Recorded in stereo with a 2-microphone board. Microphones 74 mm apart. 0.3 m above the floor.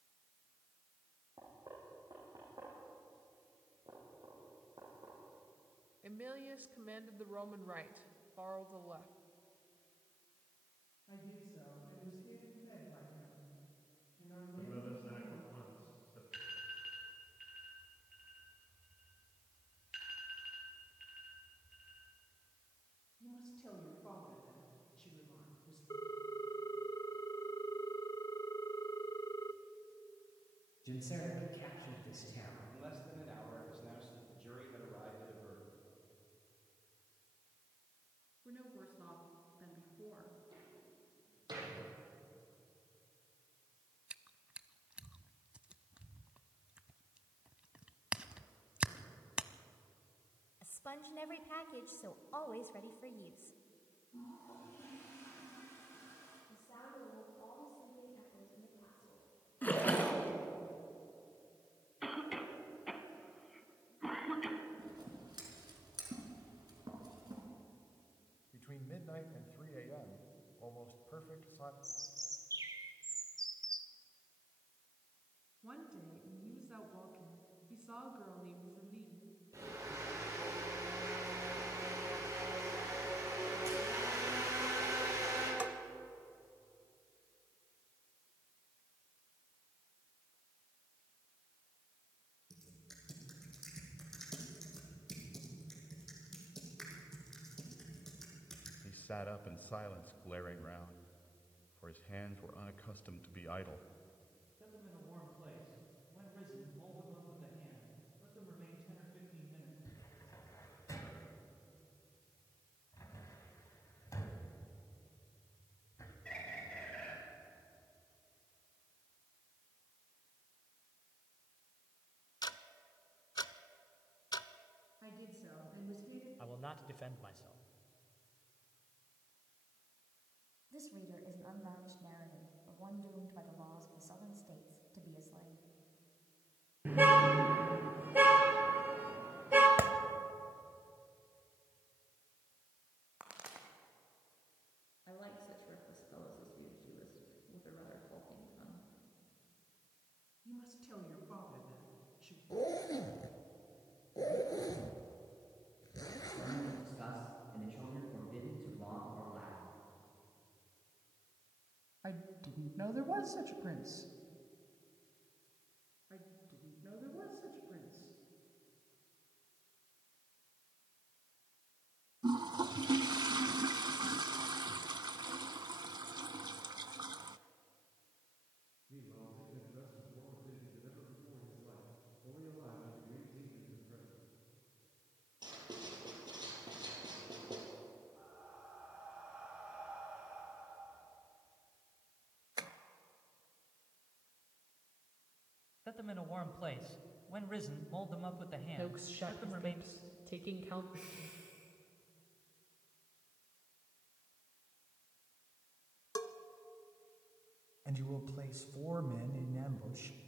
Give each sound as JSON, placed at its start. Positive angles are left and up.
{"t": 1.4, "sound": "knocking", "side_deg": -75, "distance_m": 9.5}
{"t": 6.0, "sound": "a woman speaking", "side_deg": -20, "distance_m": 0.9}
{"t": 11.1, "sound": "a woman speaking", "side_deg": 70, "distance_m": 7.5}
{"t": 14.6, "sound": "a man speaking", "side_deg": 25, "distance_m": 3.5}
{"t": 16.3, "sound": "an alarm", "side_deg": -5, "distance_m": 6.0}
{"t": 23.2, "sound": "a woman speaking", "side_deg": 10, "distance_m": 9.0}
{"t": 25.9, "sound": "a ringtone", "side_deg": 55, "distance_m": 0.8}
{"t": 30.8, "sound": "a man speaking", "side_deg": 55, "distance_m": 8.0}
{"t": 32.7, "sound": "a man speaking", "side_deg": -10, "distance_m": 8.5}
{"t": 38.5, "sound": "a woman speaking", "side_deg": -20, "distance_m": 4.0}
{"t": 40.5, "sound": "a door slam", "side_deg": -80, "distance_m": 7.0}
{"t": 44.1, "sound": "chewing", "side_deg": -15, "distance_m": 0.6}
{"t": 50.6, "sound": "a woman speaking", "side_deg": 30, "distance_m": 1.0}
{"t": 54.1, "sound": "a toilet flushing", "side_deg": 40, "distance_m": 9.5}
{"t": 56.5, "sound": "a woman speaking", "side_deg": 70, "distance_m": 7.0}
{"t": 59.6, "sound": "a splash", "side_deg": 25, "distance_m": 3.0}
{"t": 62.0, "sound": "a cough", "side_deg": 0, "distance_m": 2.5}
{"t": 64.8, "sound": "scissors", "side_deg": -70, "distance_m": 4.5}
{"t": 68.5, "sound": "a man speaking", "side_deg": 25, "distance_m": 1.6}
{"t": 71.8, "sound": "a bird", "side_deg": -55, "distance_m": 1.6}
{"t": 75.6, "sound": "a woman speaking", "side_deg": -15, "distance_m": 3.5}
{"t": 79.5, "sound": "a blender", "side_deg": -50, "distance_m": 9.0}
{"t": 85.6, "sound": "a bell", "side_deg": -20, "distance_m": 0.6}
{"t": 92.5, "sound": "typing on a keyboard", "side_deg": 5, "distance_m": 5.5}
{"t": 98.8, "sound": "a man speaking", "side_deg": 25, "distance_m": 1.0}
{"t": 104.6, "sound": "a man speaking", "side_deg": -25, "distance_m": 8.0}
{"t": 109.8, "sound": "a cupboard door", "side_deg": 50, "distance_m": 2.0}
{"t": 116.2, "sound": "a bird", "side_deg": 15, "distance_m": 8.5}
{"t": 122.4, "sound": "ticking", "side_deg": 70, "distance_m": 0.7}
{"t": 125.0, "sound": "a woman speaking", "side_deg": -55, "distance_m": 4.5}
{"t": 126.4, "sound": "a man speaking", "side_deg": 10, "distance_m": 1.0}
{"t": 130.7, "sound": "a woman speaking", "side_deg": -45, "distance_m": 2.5}
{"t": 136.8, "sound": "a car horn", "side_deg": -25, "distance_m": 3.0}
{"t": 139.8, "sound": "a clap", "side_deg": -30, "distance_m": 0.8}
{"t": 143.2, "sound": "a pop", "side_deg": -20, "distance_m": 3.0}
{"t": 145.1, "sound": "a woman speaking", "side_deg": 75, "distance_m": 4.5}
{"t": 150.4, "sound": "a woman speaking", "side_deg": -5, "distance_m": 4.0}
{"t": 152.5, "sound": "a zipper", "side_deg": 60, "distance_m": 1.2}
{"t": 156.2, "sound": "a man speaking", "side_deg": -15, "distance_m": 6.5}
{"t": 162.0, "sound": "a woman speaking", "side_deg": -50, "distance_m": 1.6}
{"t": 166.1, "sound": "a woman speaking", "side_deg": -35, "distance_m": 4.5}
{"t": 172.2, "sound": "a toilet flushing", "side_deg": -85, "distance_m": 0.6}
{"t": 178.9, "sound": "a man speaking", "side_deg": -50, "distance_m": 4.5}
{"t": 185.4, "sound": "writing", "side_deg": -80, "distance_m": 4.5}
{"t": 188.2, "sound": "breathing", "side_deg": -15, "distance_m": 4.0}
{"t": 192.6, "sound": "tapping", "side_deg": -75, "distance_m": 0.8}
{"t": 195.9, "sound": "a man speaking", "side_deg": 10, "distance_m": 1.3}
{"t": 198.8, "sound": "a woman speaking", "side_deg": -30, "distance_m": 1.0}
{"t": 200.9, "sound": "breathing", "side_deg": -15, "distance_m": 6.0}
{"t": 206.2, "sound": "a bell", "side_deg": 65, "distance_m": 1.1}
{"t": 207.8, "sound": "a man speaking", "side_deg": -40, "distance_m": 1.2}